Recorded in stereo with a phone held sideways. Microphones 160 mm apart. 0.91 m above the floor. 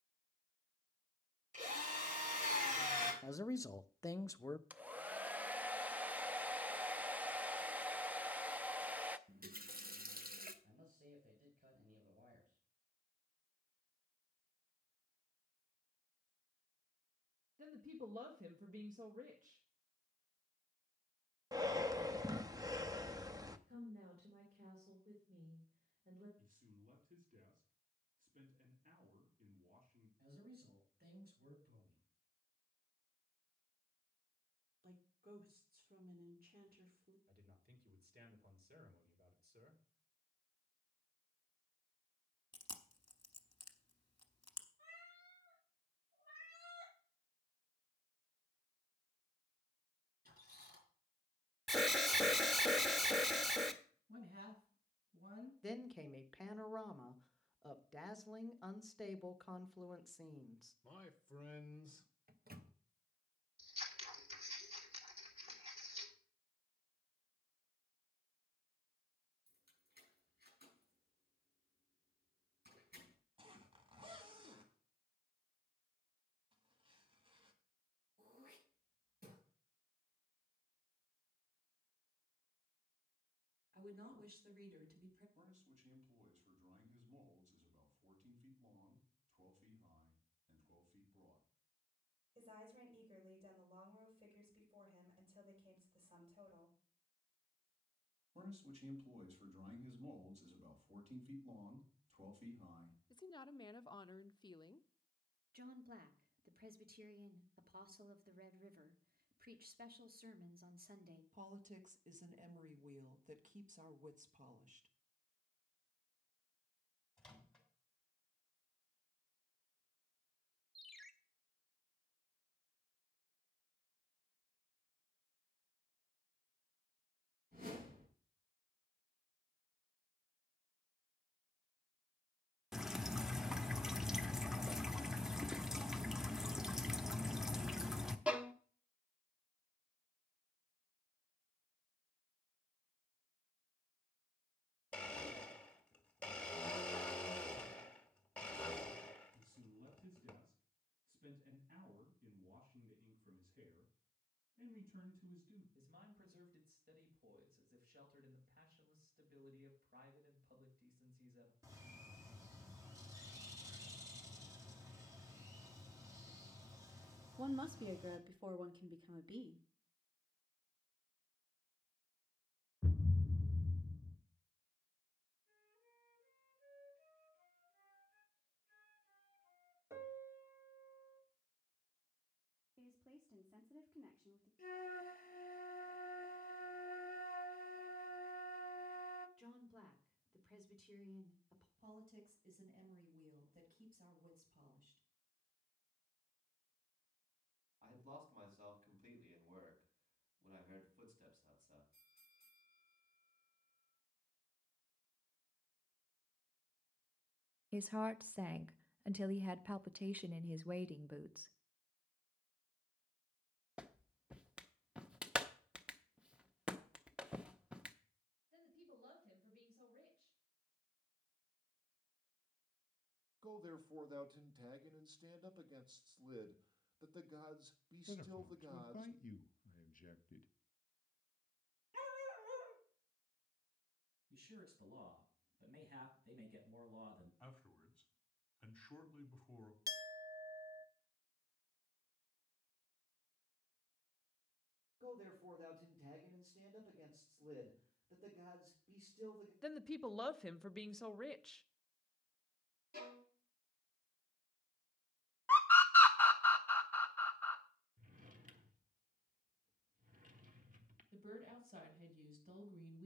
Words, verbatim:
As a result, things were and let's see if they did cut any of the wires. Then the people love him for being so rich. Come now to my castle with me, and let... He soon left his desk, spent an hour in washing... As a result, things were booming. Like ghosts from an enchanter fleet. I did not think you would stand upon ceremony about it, sir. One half, one. Then came a panorama of dazzling, unstable confluent scenes. My friends. I would not wish the reader to be pre- furnace which he employs for drying his molds is about fourteen feet long, twelve feet high, and twelve feet broad. His eyes ran eagerly down the long row of figures before him until they came to the sum total. Furnace which he employs for drying his molds is about fourteen feet long, twelve feet high. Is he not a man of honor and feeling? John Black, the Presbyterian apostle of the Red River, preach special sermons on Sunday. Politics is an emery wheel that keeps our wits polished. His desk, spent an hour in washing the ink from his hair, and returned to his duty. His mind preserved its steady poise, as if sheltered in the passionless stability of private and public decencies at One must be a grub before one can become a bee. It is placed in sensitive connection with the... John Black, the Presbyterian... Politics is an emery wheel that keeps our wits polished. I had lost myself completely in work when I heard footsteps outside. His heart sank until he had palpitation in his wading boots. Go therefore, thou Tintaggon, and stand up against Slid, that the gods be but still the gods. I fight you, I objected. Be sure it's the law, but mayhap they may get more law than... Afterwards, and shortly before... Go therefore, thou Tintaggon, and stand up against Slid, that the gods be still the... Then the people love him for being so rich. The bird outside had used dull green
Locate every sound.
1.5 s a drill: 50° right (ahead or behind), 3.5 m
3.2 s a man speaking: 20° left (ahead or behind), 0.6 m
4.7 s a hair dryer: 10° right (ahead or behind), 0.5 m
9.3 s a running tap: 65° right (ahead or behind), 1.0 m
10.6 s a man speaking: 70° right (ahead or behind), 3 m
17.6 s a woman speaking: 55° right (ahead or behind), 1.4 m
21.5 s breathing: 25° right (ahead or behind), 0.7 m
23.7 s a woman speaking: 80° right, 3 m
26.4 s a man speaking: 60° right (ahead or behind), 3 m
30.2 s a man speaking: 85° right, 6 m
34.8 s a woman speaking: 65° right (ahead or behind), 1.9 m
37.3 s a man speaking: 75° right (ahead or behind), 3 m
42.5 s chewing: 30° left (ahead or behind), 1.2 m
44.8 s a cat meowing: 80° right, 7 m
50.2 s a squeak: 65° right (ahead or behind), 5 m
51.7 s an alarm: centre (ahead or behind), 1.3 m
54.1 s a man speaking: 85° right, 8 m
55.6 s a woman speaking: centre (ahead or behind), 1.1 m
60.8 s a man speaking: 10° left (ahead or behind), 0.9 m
62.3 s a microwave: 70° right (ahead or behind), 0.9 m
63.6 s scissors: 40° right (ahead or behind), 1.6 m
69.5 s keys jangling: 85° right, 6.5 m
73.4 s a zipper: 35° right (ahead or behind), 1.8 m
78.2 s throat clearing: 70° right (ahead or behind), 6 m
83.7 s a woman speaking: 80° right, 6 m
85.3 s a man speaking: 50° right (ahead or behind), 5 m
92.3 s a woman speaking: 45° right (ahead or behind), 5 m
98.3 s a man speaking: 45° right (ahead or behind), 4.5 m
103.1 s a woman speaking: 30° left (ahead or behind), 0.5 m
105.5 s a woman speaking: 70° right (ahead or behind), 1.5 m
111.3 s a woman speaking: 50° right (ahead or behind), 1.3 m
117.2 s a microwave: 5° left (ahead or behind), 3 m
120.8 s a ringtone: centre (ahead or behind), 1.0 m
127.5 s a whoosh: 70° right (ahead or behind), 7.5 m
132.7 s dripping: centre (ahead or behind), 0.8 m
138.3 s a violin: 10° right (ahead or behind), 0.9 m
144.9 s a blender: 10° left (ahead or behind), 1.4 m
149.3 s a man speaking: 70° right (ahead or behind), 7 m
155.8 s a man speaking: 75° right (ahead or behind), 5.5 m
161.6 s a bird: 20° right (ahead or behind), 2.5 m
167.4 s a woman speaking: 30° right (ahead or behind), 1.2 m
172.8 s a thud: 10° left (ahead or behind), 1.5 m
175.5 s a flute: 90° right, 8.5 m
179.9 s a piano: 15° right (ahead or behind), 2 m
182.8 s a woman speaking: 15° right (ahead or behind), 1.6 m
184.6 s a flute: 60° left (ahead or behind), 0.8 m
189.4 s a woman speaking: centre (ahead or behind), 2.0 m
191.8 s a woman speaking: 60° right (ahead or behind), 5.5 m
197.8 s a man speaking: 55° right (ahead or behind), 5.5 m
201.9 s a bell: 80° right, 7.5 m
207.7 s a woman speaking: 10° right (ahead or behind), 0.6 m
213.8 s a clap: 5° right (ahead or behind), 0.8 m
218.5 s a woman speaking: 75° right (ahead or behind), 7 m
223.4 s a man speaking: 30° right (ahead or behind), 1.3 m
228.1 s a man speaking: 55° left (ahead or behind), 0.7 m
231.9 s a dog barking: 55° right (ahead or behind), 2.5 m
234.3 s a man speaking: 85° right, 7 m
237.4 s a man speaking: 10° left (ahead or behind), 2.5 m
239.9 s a clink: 20° right (ahead or behind), 0.8 m
245.0 s a man speaking: 55° right (ahead or behind), 3 m
249.6 s a woman speaking: 5° left (ahead or behind), 0.5 m
252.9 s a violin: 80° right, 6 m
255.5 s a scream: 10° left (ahead or behind), 0.7 m
258.0 s a drawer: 55° right (ahead or behind), 1.2 m
261.1 s a woman speaking: 60° right (ahead or behind), 5 m